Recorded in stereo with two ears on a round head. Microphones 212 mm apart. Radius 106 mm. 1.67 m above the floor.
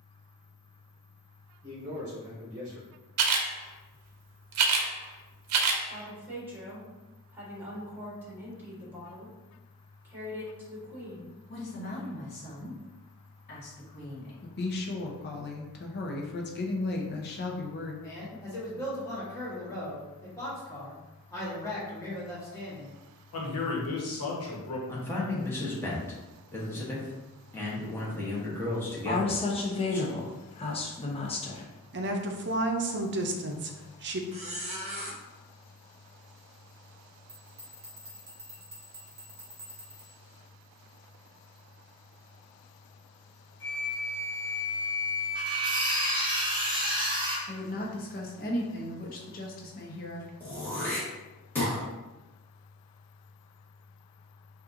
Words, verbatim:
He ignores what happened yesterday. Barkilphedro, having uncorked and emptied the bottle, carried it to the queen. What is the matter, my son? Asked the queen. Be sure, Polly, to hurry, for it's getting late, and I shall be worried. And, as it was built upon a curve of the road, a boxcar, either wrecked or merely left standing. On hearing this, Sancho broke. On finding Missus Bennet, Elizabeth, and one of the younger girls together. Are such available? Asked the master. And after flying some distance, she... I would not discuss anything of which the justice may hear.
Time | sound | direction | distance
1.6 | a man speaking | 30° right (ahead or behind) | 0.9 m
3.2 | a camera shutter | 70° right (ahead or behind) | 0.7 m
5.9 | a woman speaking | 10° right (ahead or behind) | 1.6 m
11.5 | a woman speaking | 45° left (ahead or behind) | 2.0 m
14.4 | a woman speaking | 45° left (ahead or behind) | 0.8 m
18.0 | a man speaking | 15° left (ahead or behind) | 1.5 m
23.3 | a man speaking | 65° left (ahead or behind) | 1.2 m
24.9 | a man speaking | 10° left (ahead or behind) | 1.2 m
29.1 | a woman speaking | 25° left (ahead or behind) | 0.8 m
31.9 | a woman speaking | 50° right (ahead or behind) | 0.6 m
34.3 | a squeak | 30° right (ahead or behind) | 0.9 m
37.3 | a bell | 25° right (ahead or behind) | 1.5 m
43.6 | a flute | 10° left (ahead or behind) | 1.5 m
45.4 | cutlery clinking | 20° right (ahead or behind) | 0.9 m
47.5 | a woman speaking | 40° left (ahead or behind) | 1.0 m
50.4 | throat clearing | 10° left (ahead or behind) | 1.4 m